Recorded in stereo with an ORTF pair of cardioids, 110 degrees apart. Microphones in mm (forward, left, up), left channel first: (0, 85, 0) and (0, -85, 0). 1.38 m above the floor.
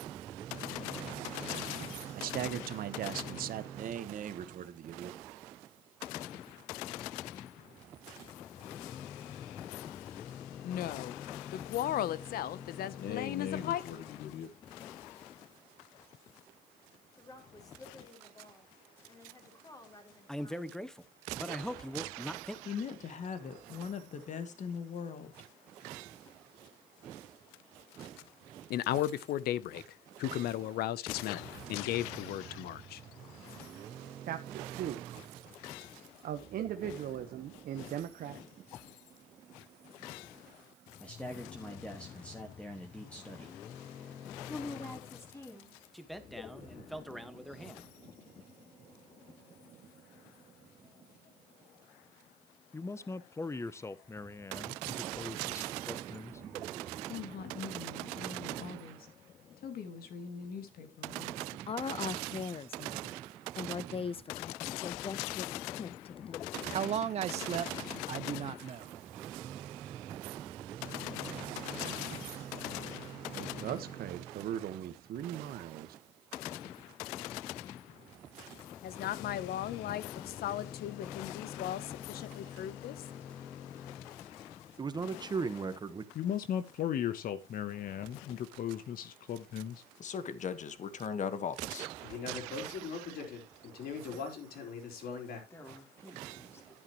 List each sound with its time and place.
2.1 s a man speaking: 60° right, 1.0 m
3.7 s a man speaking: 50° right, 1.5 m
10.6 s a woman speaking: 65° left, 0.8 m
13.0 s a man speaking: 70° left, 1.3 m
17.2 s a woman speaking: 20° left, 4 m
20.3 s a man speaking: 5° left, 0.9 m
22.6 s a woman speaking: 45° left, 1.8 m
28.7 s a man speaking: 70° left, 0.7 m
34.3 s a man speaking: 60° right, 1.1 m
41.0 s a man speaking: 5° left, 1.7 m
44.5 s a woman speaking: 10° left, 4 m
45.9 s a man speaking: straight ahead, 1.5 m
52.7 s a man speaking: 15° left, 0.8 m
57.1 s a woman speaking: 65° left, 2.5 m
61.7 s a woman speaking: 35° left, 0.8 m
66.7 s a man speaking: 40° right, 0.5 m
73.3 s a man speaking: 65° right, 1.4 m
78.8 s a woman speaking: 70° left, 0.9 m
84.8 s a man speaking: 25° right, 1.2 m
86.2 s a man speaking: 60° left, 1.0 m
90.0 s a man speaking: 45° left, 1.4 m
92.0 s a man speaking: 70° left, 4.5 m
95.5 s a woman speaking: 15° left, 3 m